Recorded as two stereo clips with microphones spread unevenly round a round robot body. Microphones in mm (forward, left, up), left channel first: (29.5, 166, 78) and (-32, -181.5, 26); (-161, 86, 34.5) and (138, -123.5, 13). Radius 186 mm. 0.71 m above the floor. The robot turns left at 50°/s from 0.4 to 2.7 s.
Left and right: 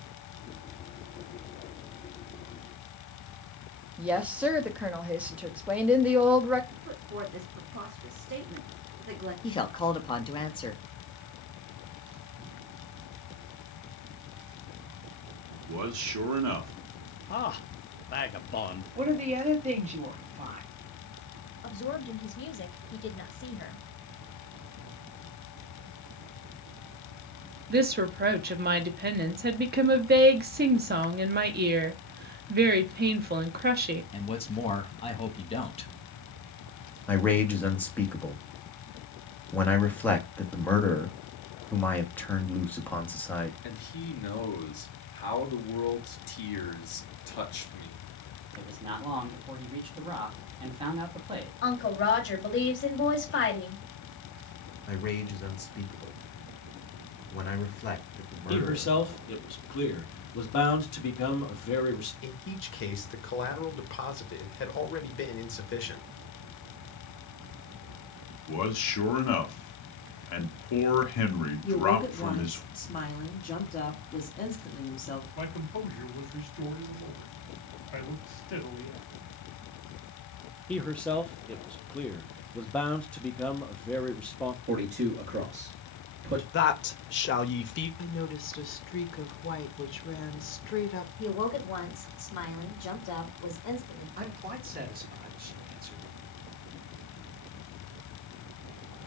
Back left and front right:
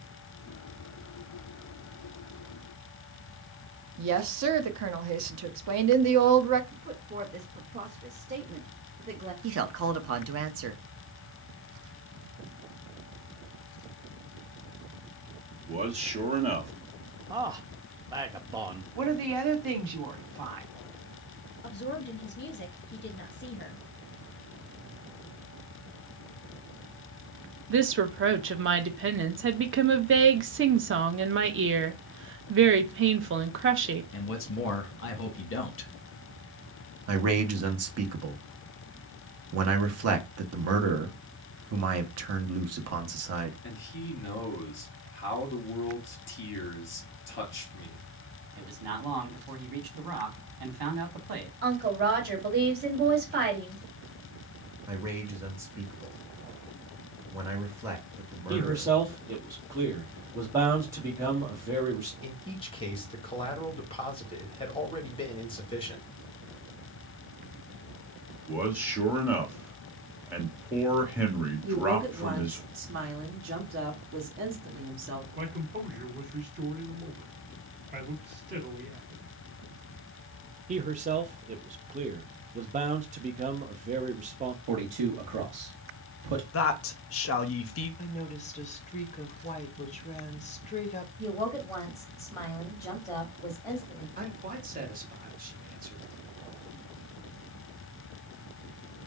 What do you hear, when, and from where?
4.0 s a woman speaking: 25° right, 0.7 m
6.7 s a woman speaking: 90° right, 0.9 m
9.4 s a woman speaking: straight ahead, 0.7 m
15.5 s a man speaking: 100° right, 0.8 m
17.3 s a man speaking: 30° left, 0.5 m
18.9 s a woman speaking: 35° right, 1.3 m
21.6 s a woman speaking: 115° left, 0.9 m
27.7 s a woman speaking: 65° right, 0.7 m
34.1 s a man speaking: 155° left, 0.9 m
37.1 s a man speaking: 10° right, 0.8 m
43.6 s a man speaking: 90° left, 1.8 m
48.6 s a man speaking: 30° right, 1.3 m
51.6 s a woman speaking: 20° left, 1.6 m
54.9 s a man speaking: 35° left, 1.2 m
58.5 s a man speaking: 45° left, 1.3 m
62.2 s a man speaking: 80° left, 1.0 m
68.3 s a man speaking: 45° left, 1.1 m
71.6 s a woman speaking: 10° left, 1.1 m
75.3 s a man speaking: 25° left, 1.7 m
80.7 s a man speaking: 25° right, 0.5 m
84.7 s a man speaking: 50° right, 0.9 m
86.5 s a woman speaking: 125° left, 0.6 m
88.0 s a woman speaking: 90° left, 0.7 m
91.2 s a woman speaking: 60° left, 1.4 m
94.2 s a man speaking: 80° right, 1.3 m